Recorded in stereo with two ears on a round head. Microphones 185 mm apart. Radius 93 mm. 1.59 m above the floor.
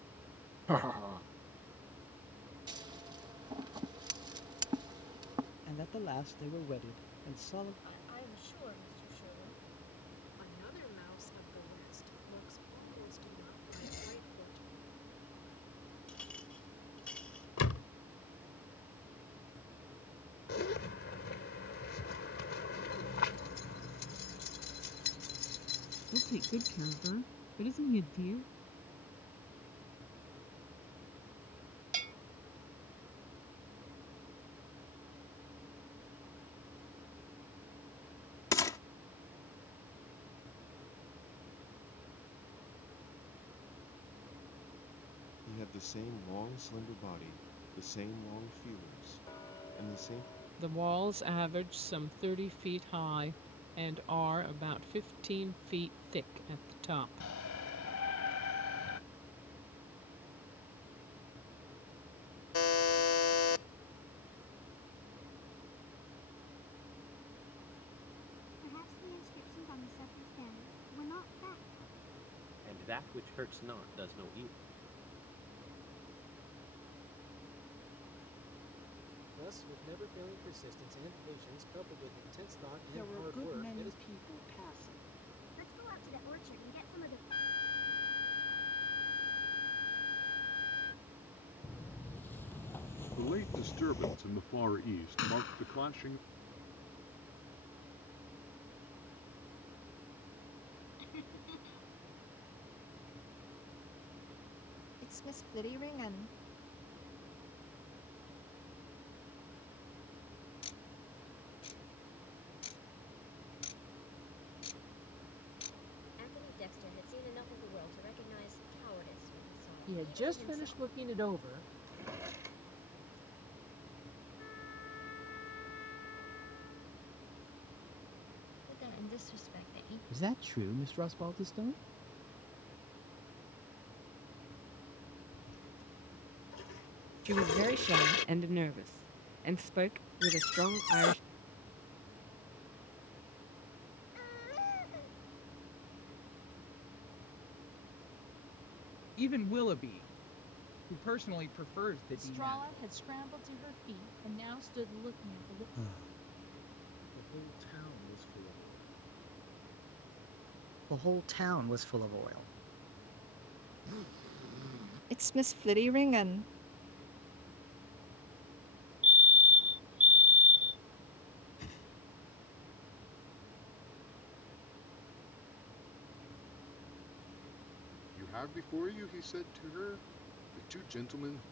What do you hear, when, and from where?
0.7 s laughter: 10° right (ahead or behind)
2.7 s scissors: 20° right (ahead or behind)
5.7 s a man speaking: 35° left (ahead or behind)
7.8 s a woman speaking: 30° left (ahead or behind)
10.4 s a woman speaking: 70° left (ahead or behind)
13.6 s a zipper: 45° left (ahead or behind)
16.1 s a clink: 5° left (ahead or behind)
17.6 s a door slam: 85° left
20.5 s a zipper: 50° left (ahead or behind)
26.1 s a woman speaking: 35° left (ahead or behind)
31.9 s a bell: 40° right (ahead or behind)
38.5 s a gunshot: 15° left (ahead or behind)
45.5 s a man speaking: 30° left (ahead or behind)
49.2 s ticking: 20° left (ahead or behind)
50.6 s a woman speaking: 30° right (ahead or behind)
57.2 s a shout: 85° left
62.5 s a buzzer: 75° left (ahead or behind)
68.6 s a woman speaking: 15° left (ahead or behind)
72.7 s a man speaking: 10° right (ahead or behind)
79.4 s a man speaking: 20° right (ahead or behind)
82.9 s a woman speaking: 5° left (ahead or behind)
85.6 s a woman speaking: 70° left (ahead or behind)
87.3 s a trumpet: 25° left (ahead or behind)
91.6 s footsteps: 10° left (ahead or behind); by 94.2 s 15° left (ahead or behind)
93.2 s a man speaking: 65° left (ahead or behind)
95.2 s a gunshot: 65° left (ahead or behind)
101.0 s laughter: 80° left
105.0 s a woman speaking: 20° left (ahead or behind)
110.6 s ticking: 30° left (ahead or behind)
116.2 s a woman speaking: 45° left (ahead or behind)
119.9 s a woman speaking: 20° right (ahead or behind)
121.9 s a drawer: 15° right (ahead or behind)
124.4 s a trumpet: 70° left (ahead or behind)
128.7 s a woman speaking: 65° left (ahead or behind)
130.1 s a man speaking: 20° right (ahead or behind)
135.3 s a toilet flushing: 75° left (ahead or behind)
137.2 s a woman speaking: 35° right (ahead or behind)
140.2 s a cupboard door: 70° left (ahead or behind)
144.2 s a baby crying: 60° left (ahead or behind)
149.2 s a woman speaking: 45° left (ahead or behind)
152.2 s a woman speaking: 20° right (ahead or behind)
155.8 s breathing: 10° left (ahead or behind)
157.2 s a man speaking: 60° left (ahead or behind)
160.9 s a man speaking: 75° right (ahead or behind)
163.7 s a zipper: 75° right (ahead or behind)
165.1 s a woman speaking: 30° right (ahead or behind)
169.0 s a fire alarm: 5° right (ahead or behind)
171.6 s a whoosh: 35° left (ahead or behind)
178.2 s a man speaking: centre (ahead or behind)